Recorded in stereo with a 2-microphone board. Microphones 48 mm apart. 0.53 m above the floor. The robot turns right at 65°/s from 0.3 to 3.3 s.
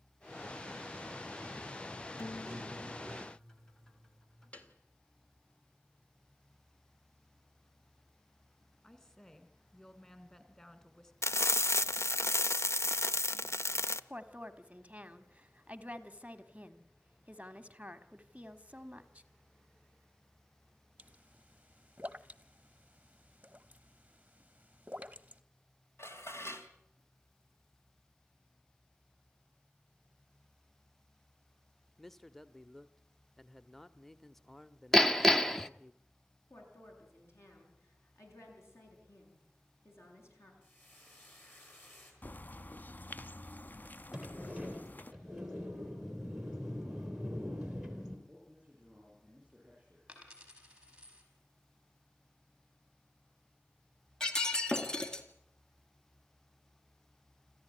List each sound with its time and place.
2.2 s a guitar: 100° left, 1.2 m; by 4.5 s 170° left, 1.2 m
4.5 s a piano: 25° left (ahead or behind), 2 m
8.8 s a woman speaking: 15° left (ahead or behind), 2.5 m
11.2 s frying: 70° left (ahead or behind), 0.8 m
14.1 s a woman speaking: 30° right (ahead or behind), 1.5 m
21.0 s a pop: 25° right (ahead or behind), 1.0 m
26.0 s dishes clattering: 60° left (ahead or behind), 2 m
32.0 s a man speaking: 5° left (ahead or behind), 0.9 m
34.9 s hammering: 10° left (ahead or behind), 0.6 m
36.5 s a woman speaking: 70° left (ahead or behind), 8 m
40.6 s frying: 40° left (ahead or behind), 7.5 m
42.2 s a bird: 40° left (ahead or behind), 0.6 m
44.1 s a sliding door: 10° right (ahead or behind), 3.5 m
48.3 s a man speaking: 25° right (ahead or behind), 9.5 m
50.1 s a dropped coin: 20° right (ahead or behind), 5.5 m
54.2 s breaking glass: 15° left (ahead or behind), 2 m